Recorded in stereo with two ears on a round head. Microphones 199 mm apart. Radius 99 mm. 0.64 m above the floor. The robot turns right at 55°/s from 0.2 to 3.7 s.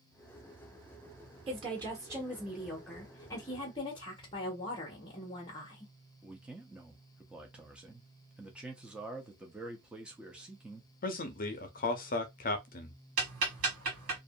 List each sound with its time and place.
1.5 s a woman speaking: 25° right (ahead or behind), 1.0 m; by 5.9 s 25° left (ahead or behind), 1.0 m
6.2 s a man speaking: 5° right (ahead or behind), 0.6 m
11.0 s a man speaking: 40° left (ahead or behind), 0.7 m
13.2 s ticking: 70° right (ahead or behind), 1.8 m